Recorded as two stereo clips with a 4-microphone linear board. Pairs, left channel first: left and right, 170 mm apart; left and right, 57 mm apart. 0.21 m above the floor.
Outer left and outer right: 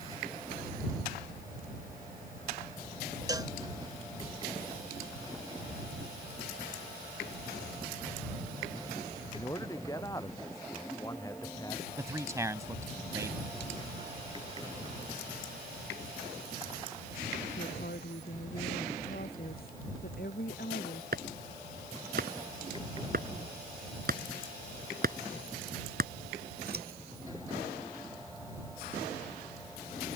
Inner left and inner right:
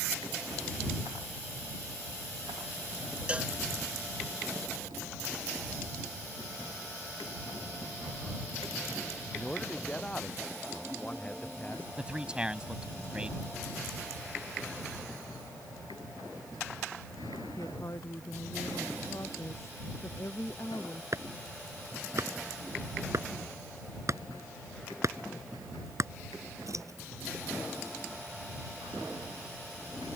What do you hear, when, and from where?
3.3 s a cowbell: 25° right (ahead or behind)
9.3 s a man speaking: 20° left (ahead or behind)
12.0 s a man speaking: 20° right (ahead or behind)
17.6 s a woman speaking: 65° left (ahead or behind)
21.1 s chopping: 65° right (ahead or behind)
26.7 s scissors: 70° right (ahead or behind)